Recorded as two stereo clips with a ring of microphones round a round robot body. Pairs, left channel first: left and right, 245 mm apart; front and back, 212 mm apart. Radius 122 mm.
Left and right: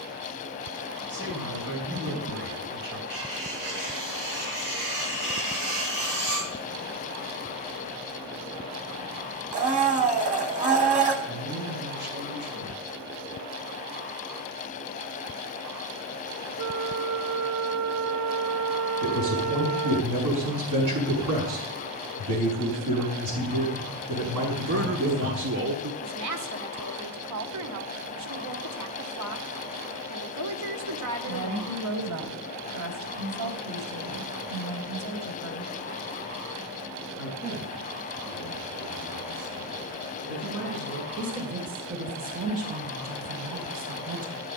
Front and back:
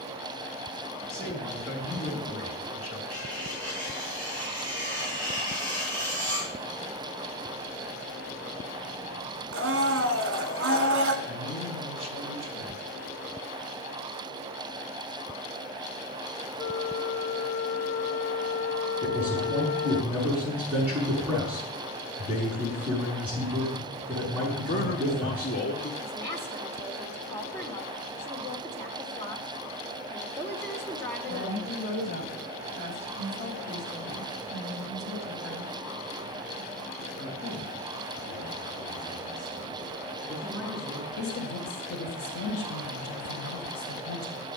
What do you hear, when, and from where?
1.1 s a man speaking: 45° right, 7.5 m; by 3.0 s 40° right, 6 m
3.1 s cutlery clinking: 80° right, 9 m
9.5 s a blender: 150° right, 2.5 m
11.2 s a man speaking: 40° right, 4 m
16.6 s a flute: 60° right, 0.8 m
19.0 s a man speaking: 95° right, 6.5 m
24.5 s a man speaking: 50° right, 1.6 m
26.0 s a woman speaking: 80° right, 2 m
31.3 s a woman speaking: 115° right, 3 m
37.2 s a man speaking: 75° right, 8 m
41.1 s a woman speaking: 35° right, 3 m